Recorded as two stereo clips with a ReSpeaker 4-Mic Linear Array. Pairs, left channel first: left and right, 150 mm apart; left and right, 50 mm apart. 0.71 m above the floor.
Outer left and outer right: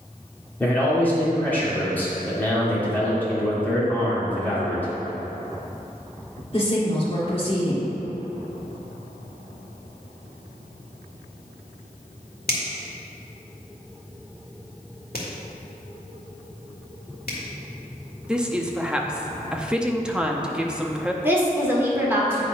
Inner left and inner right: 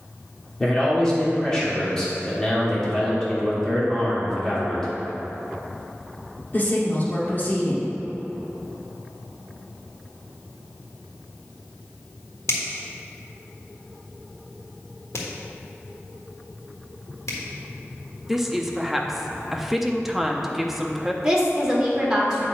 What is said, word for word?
There had always been pressure groups, but now they developed into a third arm of the government. The signals were proceeding. This is perhaps a fitting time to give some purpose. This is a LibriVox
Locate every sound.
0.6 s a man speaking: 10° left (ahead or behind), 2.5 m
6.5 s a woman speaking: 35° left (ahead or behind), 1.9 m
12.5 s a finger snap: 75° left (ahead or behind), 1.5 m
18.3 s a woman speaking: 5° right (ahead or behind), 0.7 m
21.2 s a woman speaking: 15° right (ahead or behind), 1.8 m